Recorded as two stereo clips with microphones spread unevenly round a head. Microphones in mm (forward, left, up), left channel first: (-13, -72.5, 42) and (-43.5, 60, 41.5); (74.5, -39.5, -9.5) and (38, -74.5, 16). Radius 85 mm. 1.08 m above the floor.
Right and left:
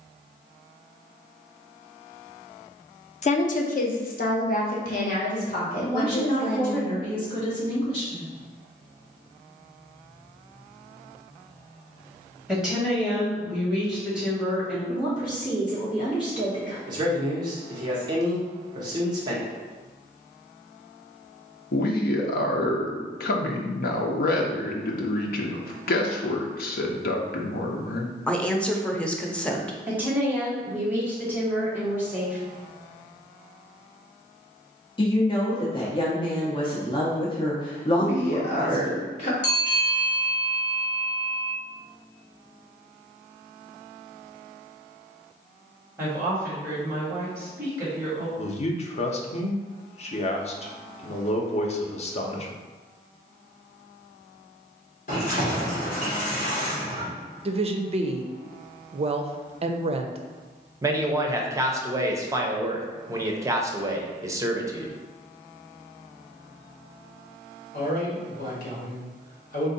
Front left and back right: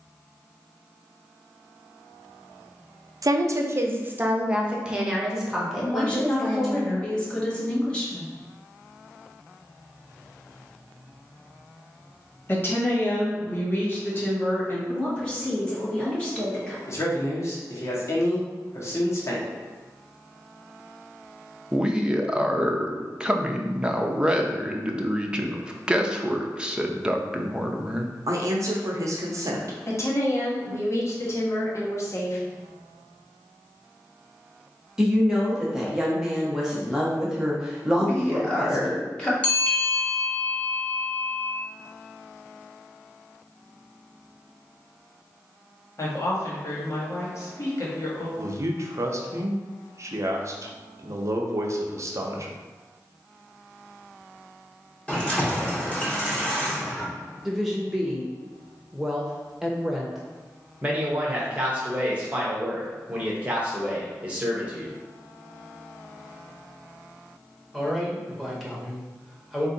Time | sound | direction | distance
3.2 | a woman speaking | 110° right | 0.7 m
5.8 | a woman speaking | 20° right | 1.8 m
12.5 | a woman speaking | 20° left | 1.9 m
14.9 | a woman speaking | 20° right | 2 m
16.9 | a man speaking | 40° left | 1.2 m
21.7 | a man speaking | 60° right | 0.8 m
28.3 | a woman speaking | 150° right | 0.7 m
29.9 | a woman speaking | 25° left | 1.3 m
35.0 | a woman speaking | 35° right | 1.0 m
38.0 | a man speaking | 30° right | 2.0 m
39.4 | a bell | 35° right | 1.3 m
46.0 | a woman speaking | 30° left | 1.6 m
48.4 | a man speaking | 90° right | 0.8 m
55.1 | keys jangling | 30° right | 2.0 m
57.5 | a woman speaking | 110° left | 0.6 m
60.8 | a man speaking | 115° left | 0.7 m
67.7 | a man speaking | 45° right | 1.7 m